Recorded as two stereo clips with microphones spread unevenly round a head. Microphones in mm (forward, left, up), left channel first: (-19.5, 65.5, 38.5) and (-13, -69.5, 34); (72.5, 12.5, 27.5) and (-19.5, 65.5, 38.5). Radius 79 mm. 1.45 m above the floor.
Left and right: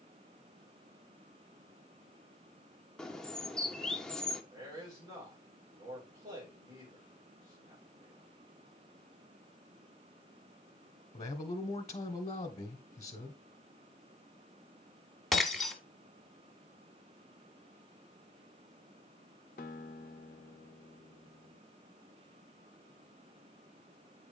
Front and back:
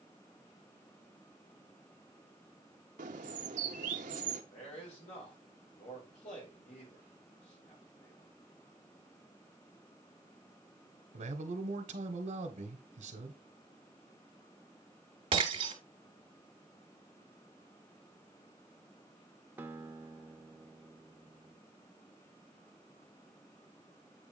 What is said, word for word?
There is not, nor plague either. May have a little more time allowed me, he said.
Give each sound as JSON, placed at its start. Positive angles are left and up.
{"t": 3.0, "sound": "a bird", "azimuth_deg": 175, "distance_m": 0.7}
{"t": 4.5, "sound": "a man speaking", "azimuth_deg": -20, "distance_m": 4.5}
{"t": 11.1, "sound": "a man speaking", "azimuth_deg": 150, "distance_m": 1.2}
{"t": 15.3, "sound": "breaking glass", "azimuth_deg": 180, "distance_m": 1.4}
{"t": 19.6, "sound": "a guitar", "azimuth_deg": 85, "distance_m": 0.8}